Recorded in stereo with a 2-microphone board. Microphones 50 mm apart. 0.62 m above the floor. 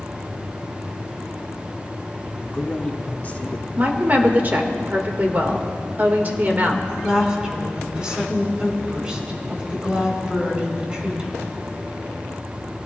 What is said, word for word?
Mike remembered the check perfectly well, owing to the amount. Laughter, the sudden outburst of the glad bird in the treetop.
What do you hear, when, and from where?
2.5 s a man speaking: 20° left (ahead or behind), 1.7 m; by 3.7 s 45° left (ahead or behind), 2 m
3.8 s a woman speaking: 35° right (ahead or behind), 1.7 m
7.0 s a woman speaking: 20° right (ahead or behind), 3.5 m